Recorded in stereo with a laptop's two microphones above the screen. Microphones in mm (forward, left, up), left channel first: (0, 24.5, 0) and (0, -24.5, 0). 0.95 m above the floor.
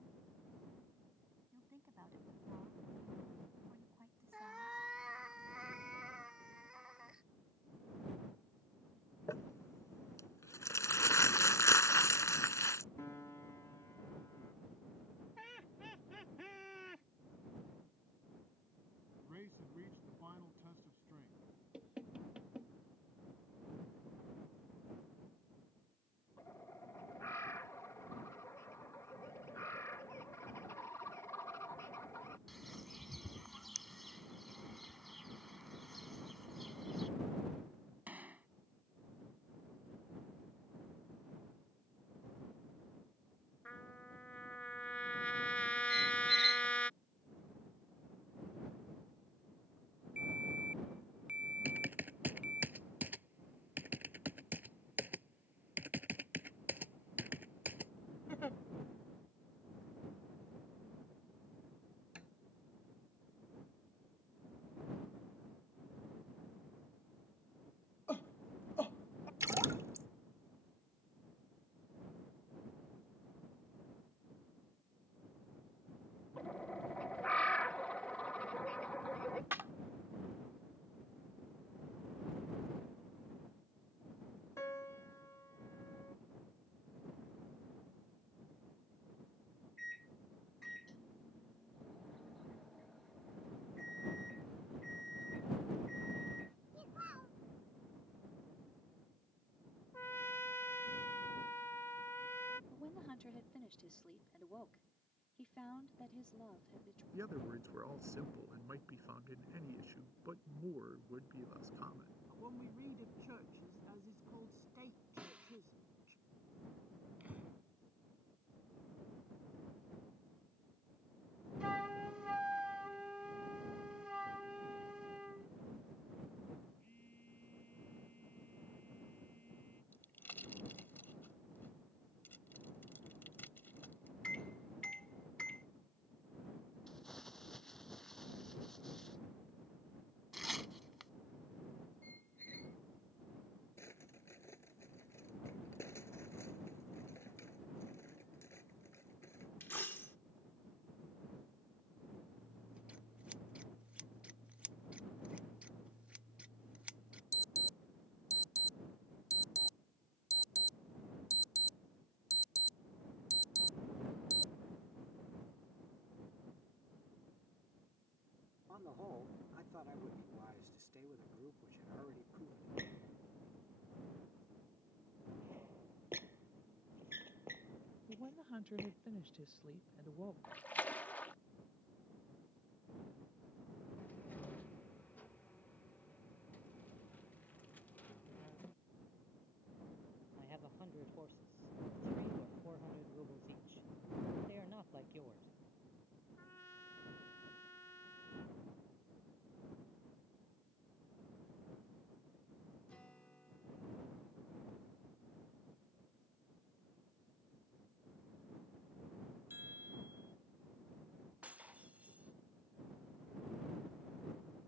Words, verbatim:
You'll think about it for long before you quite decide. Grace had reached the final test of strength. Had finished his sleep and awoke, he found that his love had betrayed. The other words were all simple and might be found in any issue, but more would be less common. When we read of churches, as is called state churches, ch On the whole, I thought I would be wise to stay with a group which had already proven it. When the hunter had finished his sleep and awoke, I have a hundred horses, three or four hundred rubles each. They are not like yours.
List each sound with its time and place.
1.5 s a woman speaking: 55° right (ahead or behind)
4.3 s a cat meowing: 15° right (ahead or behind)
9.3 s crumpling: 80° left
13.0 s a piano: 75° left (ahead or behind)
15.4 s laughter: 5° right (ahead or behind)
19.2 s a man speaking: 50° right (ahead or behind)
21.7 s knocking: 20° right (ahead or behind)
26.4 s a bird: 70° left (ahead or behind)
32.5 s a bird: 5° left (ahead or behind)
38.1 s a gunshot: 35° right (ahead or behind)
43.6 s a trumpet: 25° left (ahead or behind)
45.9 s a squeak: centre (ahead or behind)
50.2 s a ringtone: 25° right (ahead or behind)
51.6 s typing on a keyboard: 35° right (ahead or behind)
58.3 s a giggle: 45° left (ahead or behind)
62.1 s tapping: 20° right (ahead or behind)
68.1 s a shout: 50° left (ahead or behind)
69.4 s a splash: 90° right
76.4 s a bird: 25° left (ahead or behind)
79.5 s a clap: 50° right (ahead or behind)
84.6 s a piano: 80° left
89.8 s a microwave: 5° left (ahead or behind)
96.7 s a child speaking: 30° right (ahead or behind)
99.9 s a trumpet: 60° left (ahead or behind)
102.7 s a woman speaking: 20° left (ahead or behind)
107.1 s a man speaking: 80° right
112.3 s a woman speaking: 80° right
115.2 s a snare drum: 25° right (ahead or behind)
117.2 s breathing: 35° right (ahead or behind)
121.6 s a flute: 20° right (ahead or behind)
126.8 s a phone buzzing: 35° left (ahead or behind)
129.9 s a pop: 40° left (ahead or behind)
134.2 s a microwave: 20° left (ahead or behind)
136.9 s crumpling: 10° left (ahead or behind)
140.3 s tearing paper: centre (ahead or behind)
142.0 s a squeak: 40° left (ahead or behind)
143.8 s a drawer: 65° left (ahead or behind)
149.6 s a dropped coin: 45° left (ahead or behind)
152.4 s scissors: 25° right (ahead or behind)
157.3 s an alarm: 80° left
168.7 s a man speaking: 75° right (ahead or behind)
172.8 s a squeak: 55° right (ahead or behind)
178.1 s a woman speaking: 25° right (ahead or behind)
180.4 s a splash: 35° left (ahead or behind)
184.0 s a cupboard door: 35° left (ahead or behind)
190.4 s a man speaking: 55° right (ahead or behind)
196.4 s a trumpet: 70° left (ahead or behind)
202.9 s a guitar: 25° left (ahead or behind)
209.5 s a chime: 50° right (ahead or behind)
211.4 s breaking glass: 30° right (ahead or behind)